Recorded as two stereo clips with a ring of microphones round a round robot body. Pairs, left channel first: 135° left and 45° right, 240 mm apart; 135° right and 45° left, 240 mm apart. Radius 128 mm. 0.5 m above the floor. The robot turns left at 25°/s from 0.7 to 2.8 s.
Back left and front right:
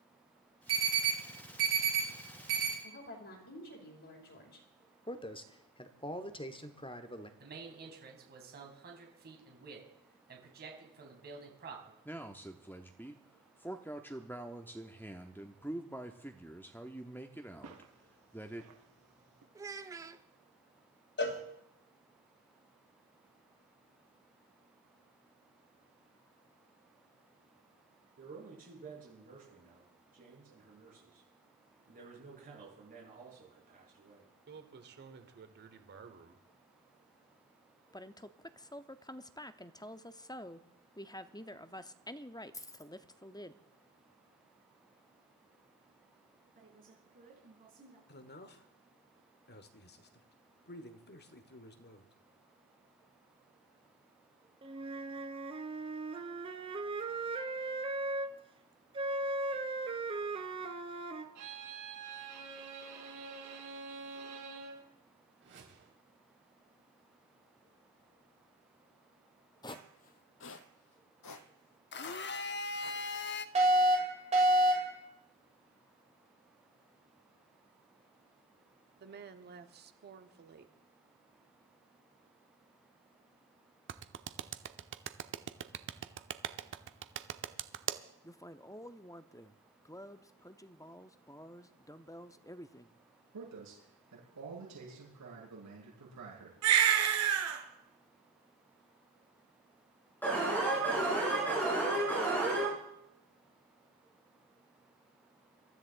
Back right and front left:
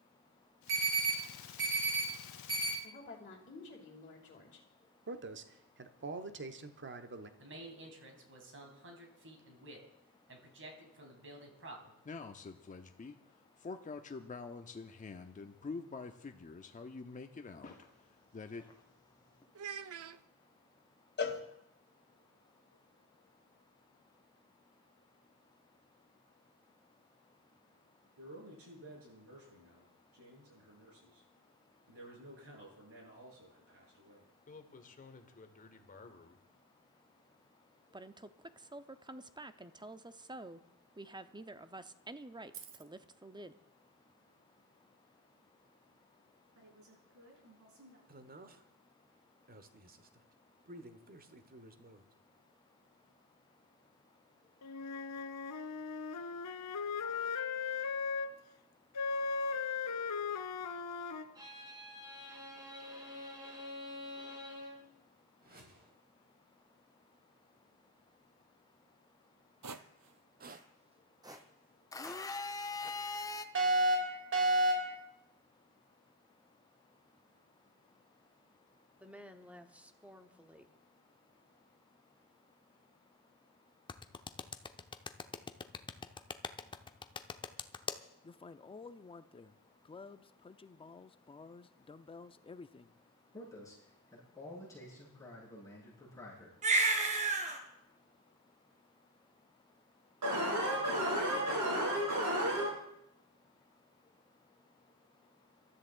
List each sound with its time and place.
0.7 s an alarm: 20° left, 6.5 m; by 2.7 s 30° right, 6.5 m
2.8 s a woman speaking: 170° left, 2.5 m
5.1 s a man speaking: 70° left, 1.1 m
7.4 s a man speaking: 5° left, 3 m
12.1 s a man speaking: 150° right, 0.9 m
17.6 s footsteps: 75° right, 3.5 m; by 19.4 s 55° right, 4 m
19.6 s a child speaking: 30° left, 0.9 m
21.2 s a cowbell: straight behind, 1.8 m
28.2 s a man speaking: 10° left, 8 m
34.5 s a man speaking: 85° right, 1.8 m
37.9 s a woman speaking: 85° left, 0.7 m
42.5 s keys jangling: 60° left, 1.1 m
46.5 s a woman speaking: 10° left, 7 m
48.1 s a man speaking: 95° left, 1.4 m
54.6 s a flute: 115° right, 1.1 m
61.4 s a violin: 30° right, 4.5 m
65.4 s a whoosh: 5° right, 4 m
69.6 s footsteps: 60° left, 0.9 m; by 72.9 s 140° left, 2 m
71.9 s a blender: 155° left, 0.8 m
73.5 s a fire alarm: 15° left, 4 m
79.0 s a woman speaking: 35° right, 1.3 m
83.9 s a clap: 70° right, 0.8 m
88.2 s a man speaking: 165° right, 0.7 m
93.3 s a man speaking: 60° right, 7 m
96.6 s a baby crying: 20° right, 2.5 m
100.2 s an alarm: 50° left, 8.5 m